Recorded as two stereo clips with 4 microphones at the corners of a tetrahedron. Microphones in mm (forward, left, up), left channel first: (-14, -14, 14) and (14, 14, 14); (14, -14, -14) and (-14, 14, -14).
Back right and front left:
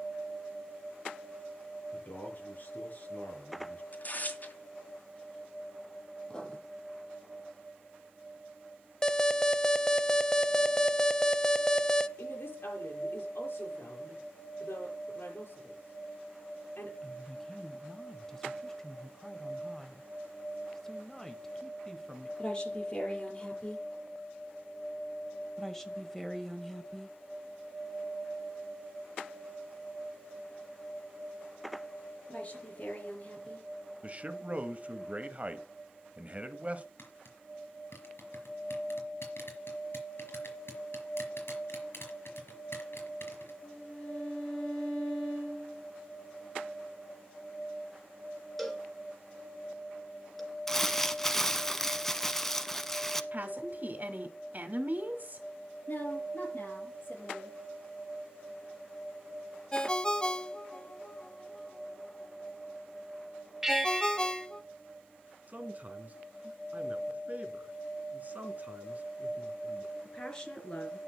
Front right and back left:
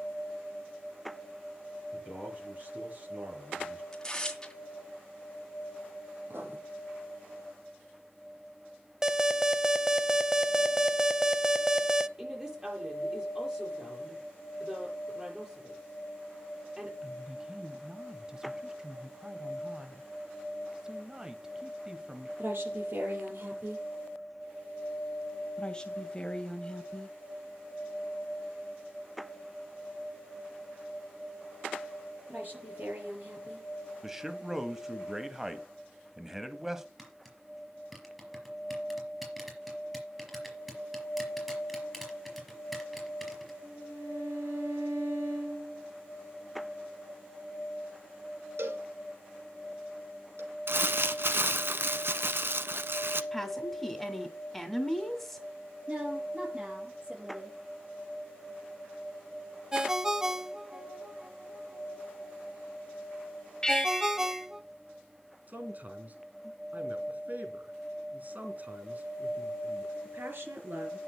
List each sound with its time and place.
1.9 s a man speaking: straight behind, 5 m
3.9 s tearing paper: 115° right, 2 m
6.3 s writing: 155° left, 3.5 m
9.0 s an alarm: 175° right, 0.6 m
12.2 s a woman speaking: 155° right, 7 m
17.0 s a woman speaking: 165° left, 1.0 m
22.4 s a woman speaking: 160° left, 5.5 m
25.6 s a woman speaking: 65° right, 1.5 m
32.3 s a woman speaking: 170° left, 5.5 m
34.0 s a man speaking: 60° left, 1.1 m
37.0 s tapping: 140° right, 4.5 m
43.6 s a violin: 150° left, 3 m
48.6 s a cowbell: 135° left, 2.5 m
50.7 s crumpling: 145° left, 0.8 m
53.3 s a woman speaking: 40° left, 1.4 m
55.9 s a woman speaking: 165° right, 7 m
59.7 s a ringtone: 170° right, 0.5 m
63.6 s a bell: 25° right, 0.7 m
65.5 s a man speaking: 90° left, 3 m
70.0 s a woman speaking: 155° left, 4.5 m